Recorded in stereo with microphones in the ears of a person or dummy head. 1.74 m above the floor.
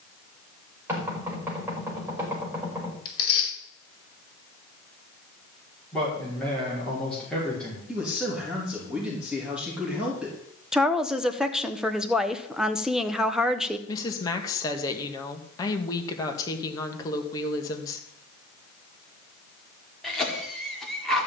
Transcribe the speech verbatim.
But in man, almost everything. He was so handsome, we didn't see how she could help it. Charles's affection for his wife, on seeing how hard she... Missus Max says it, you know. I am weak about taking on colloquialisms.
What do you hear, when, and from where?
0.9 s knocking: 10° right (ahead or behind), 5 m
3.0 s tearing paper: 30° left (ahead or behind), 4.5 m
5.9 s a man speaking: 5° left (ahead or behind), 5.5 m
7.9 s a man speaking: 5° right (ahead or behind), 3.5 m
10.7 s a woman speaking: 5° right (ahead or behind), 1.1 m
13.9 s a woman speaking: 25° left (ahead or behind), 1.9 m
20.0 s a cough: 5° left (ahead or behind), 4.5 m